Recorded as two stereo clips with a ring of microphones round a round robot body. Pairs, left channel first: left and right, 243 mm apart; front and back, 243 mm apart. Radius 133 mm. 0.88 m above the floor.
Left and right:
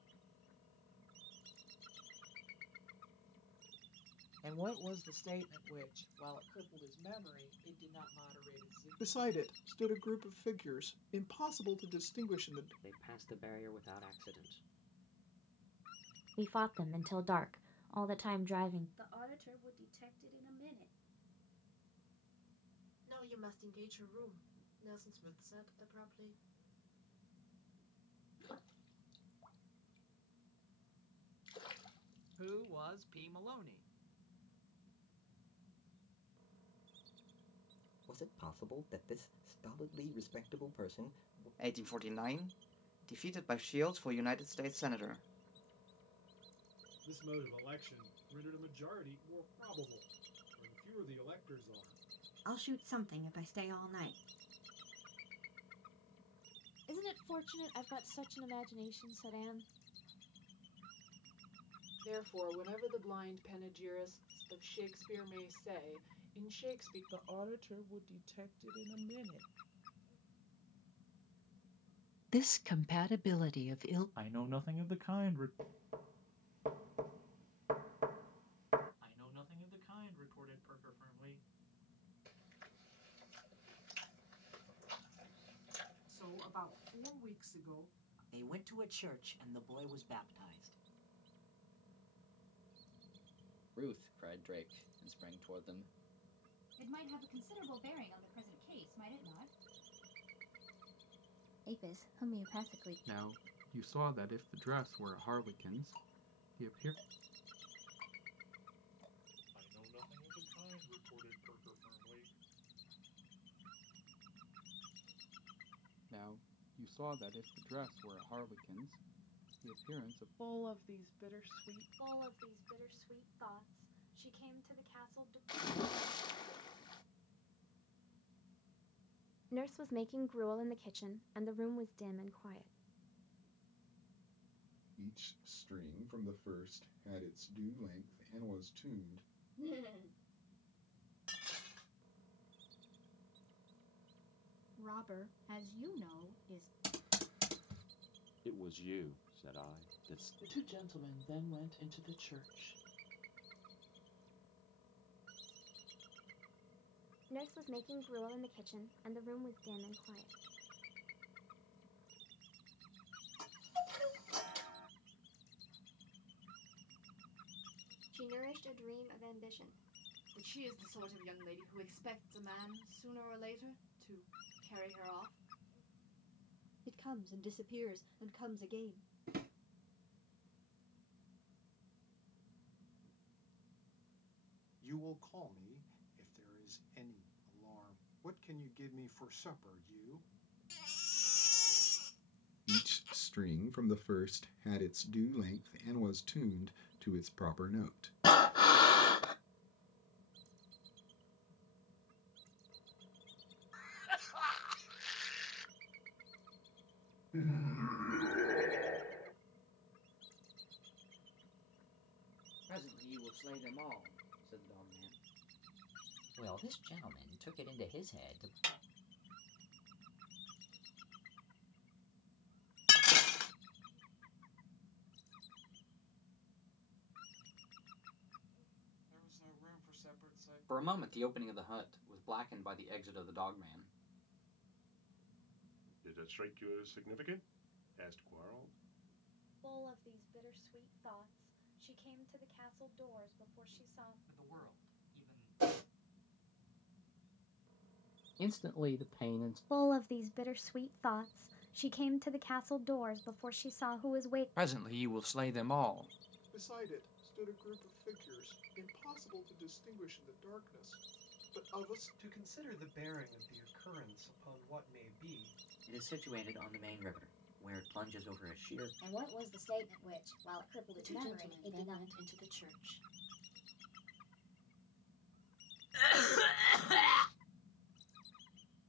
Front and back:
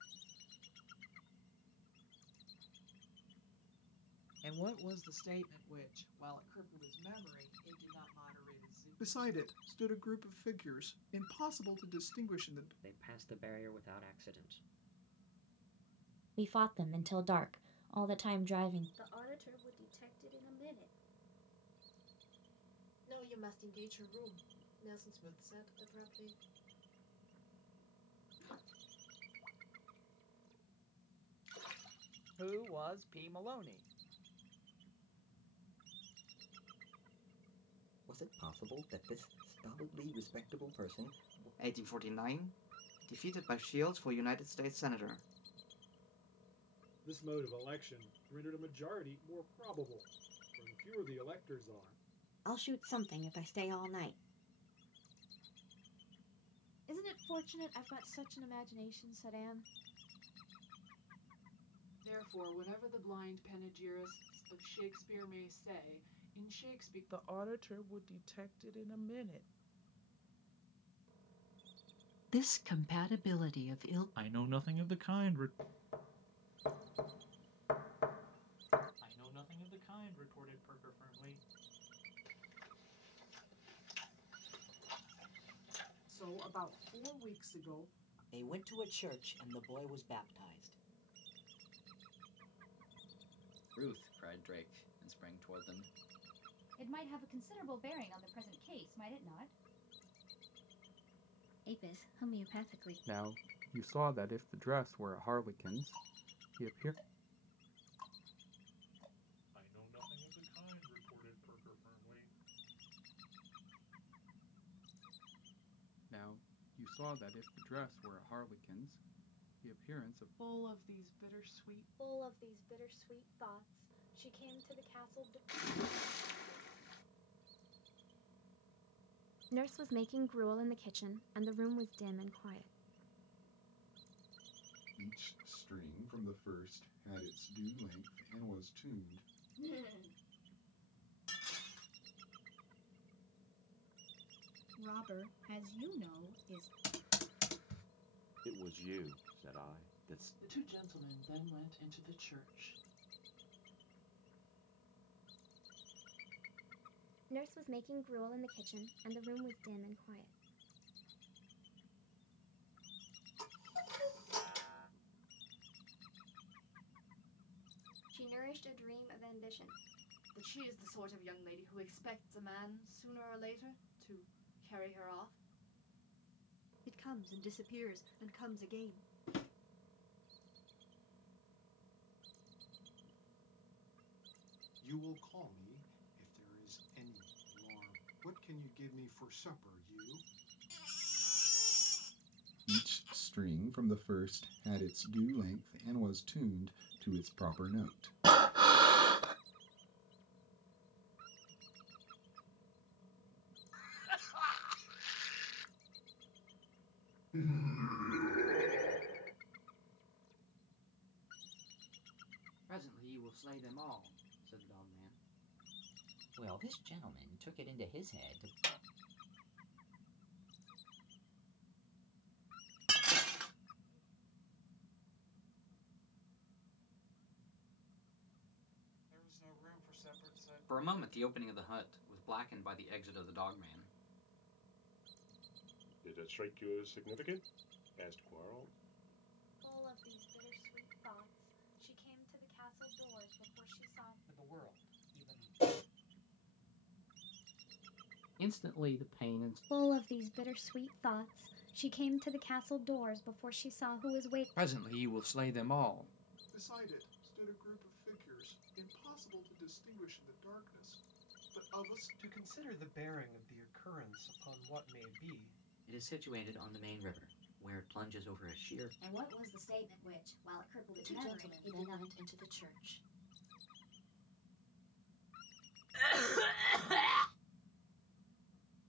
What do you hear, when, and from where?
4.4 s a woman speaking: 20° right, 0.6 m; by 8.9 s 25° left, 3 m
9.0 s a woman speaking: 30° left, 0.9 m
12.8 s a man speaking: 155° left, 0.6 m
16.4 s a woman speaking: 165° right, 0.7 m
19.0 s a woman speaking: 35° right, 2.5 m
23.1 s a woman speaking: 55° right, 3.5 m
28.4 s a splash: 20° left, 1.3 m
32.4 s a man speaking: 100° right, 0.7 m
38.1 s a man speaking: 135° left, 0.8 m
41.6 s a man speaking: straight ahead, 1.2 m
47.0 s a man speaking: 80° right, 2.5 m
52.5 s a woman speaking: 60° right, 1.0 m
56.9 s a woman speaking: 35° left, 0.8 m
62.0 s a woman speaking: straight ahead, 3 m
67.1 s a woman speaking: 100° right, 0.9 m
72.3 s a woman speaking: 35° left, 0.6 m
74.2 s a man speaking: 165° right, 0.7 m
75.6 s knocking: 35° right, 0.9 m
79.0 s a man speaking: 70° right, 3.5 m
82.2 s chewing: 40° right, 4 m
86.1 s a woman speaking: 75° right, 2.5 m
88.3 s a man speaking: 65° right, 1.5 m
93.8 s a man speaking: 25° right, 1.1 m
96.8 s a woman speaking: 85° right, 1.3 m
101.7 s a woman speaking: 20° right, 1.1 m
103.1 s a man speaking: 100° right, 0.6 m
105.9 s ticking: 25° left, 3 m
109.5 s a man speaking: 30° right, 4 m
116.1 s a man speaking: 20° right, 0.7 m
120.4 s a woman speaking: 10° left, 1.4 m
122.0 s a woman speaking: 55° right, 3 m
125.5 s a splash: 25° left, 0.5 m
129.5 s a woman speaking: straight behind, 0.5 m
135.0 s a man speaking: 25° right, 2.5 m
139.6 s laughter: 20° right, 2.5 m
141.3 s dishes clattering: 5° right, 3 m
144.8 s a woman speaking: 150° right, 1.0 m
146.8 s typing on a keyboard: 20° right, 2 m
148.4 s a man speaking: 115° left, 0.6 m
150.4 s a woman speaking: 25° left, 2.5 m
157.3 s a woman speaking: 170° right, 0.6 m
163.4 s a chime: 30° right, 5 m
168.1 s a woman speaking: 30° right, 2.5 m
170.3 s a woman speaking: 30° right, 2.5 m
176.9 s a woman speaking: 20° right, 1.4 m
179.3 s a drawer: 35° right, 0.8 m
184.8 s a man speaking: 10° left, 1.8 m
190.7 s a baby crying: 45° left, 0.9 m
192.7 s a man speaking: 115° left, 0.9 m
198.2 s breathing: 135° left, 0.6 m
203.7 s a cough: straight ahead, 0.6 m
207.3 s laughter: 10° left, 1.6 m
212.7 s a man speaking: 40° left, 2 m
216.4 s a man speaking: 140° left, 1.0 m
218.6 s a snare drum: 55° right, 3.5 m
222.9 s dishes clattering: 95° left, 0.7 m
229.1 s a woman speaking: 30° right, 5 m
230.7 s a man speaking: 15° right, 2.0 m
236.0 s a man speaking: 65° right, 1.4 m
239.6 s a woman speaking: 25° right, 3.5 m
244.3 s a man speaking: 65° right, 3.5 m
245.6 s a whoosh: 65° right, 1.2 m
248.4 s a man speaking: 15° left, 0.5 m
249.7 s a woman speaking: 15° left, 0.7 m
254.6 s a man speaking: straight ahead, 0.7 m
256.5 s a woman speaking: 5° left, 3 m
262.2 s a man speaking: 40° right, 4.5 m
265.9 s a man speaking: 10° right, 2 m
269.0 s a woman speaking: 15° left, 2.0 m
271.0 s a woman speaking: 30° right, 3.5 m
275.9 s a cough: 85° left, 0.8 m